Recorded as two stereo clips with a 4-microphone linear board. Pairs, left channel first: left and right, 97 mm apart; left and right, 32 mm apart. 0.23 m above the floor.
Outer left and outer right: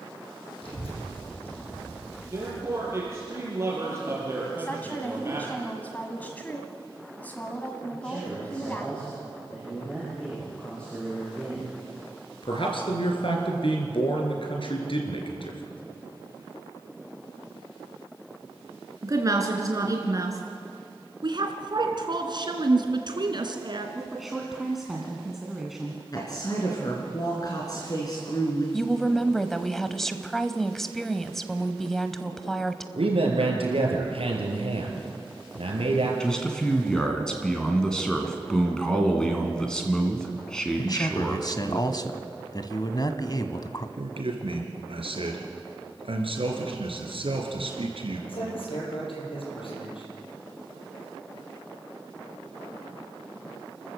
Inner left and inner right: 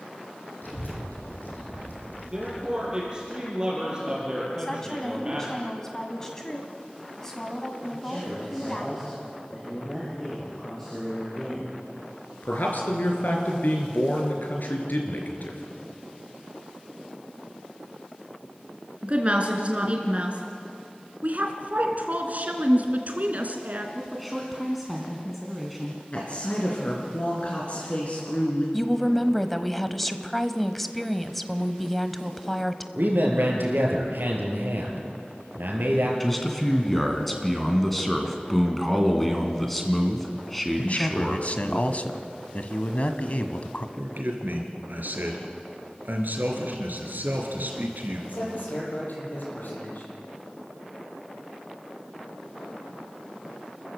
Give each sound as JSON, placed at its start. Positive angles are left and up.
{"t": 0.6, "sound": "a child speaking", "side_deg": 70, "distance_m": 6.5}
{"t": 2.3, "sound": "a man speaking", "side_deg": -30, "distance_m": 5.0}
{"t": 4.6, "sound": "a woman speaking", "side_deg": 20, "distance_m": 1.5}
{"t": 7.9, "sound": "a man speaking", "side_deg": 10, "distance_m": 8.0}
{"t": 12.4, "sound": "a man speaking", "side_deg": 65, "distance_m": 4.0}
{"t": 19.0, "sound": "a woman speaking", "side_deg": -35, "distance_m": 3.0}
{"t": 21.2, "sound": "a woman speaking", "side_deg": -50, "distance_m": 3.0}
{"t": 23.9, "sound": "a woman speaking", "side_deg": 0, "distance_m": 2.0}
{"t": 26.1, "sound": "a woman speaking", "side_deg": 40, "distance_m": 3.0}
{"t": 28.7, "sound": "a woman speaking", "side_deg": 5, "distance_m": 1.0}
{"t": 33.0, "sound": "a man speaking", "side_deg": -75, "distance_m": 4.5}
{"t": 36.2, "sound": "a man speaking", "side_deg": 10, "distance_m": 2.5}
{"t": 40.8, "sound": "a man speaking", "side_deg": 45, "distance_m": 1.4}
{"t": 44.0, "sound": "a man speaking", "side_deg": -70, "distance_m": 3.5}
{"t": 48.3, "sound": "a man speaking", "side_deg": 65, "distance_m": 7.0}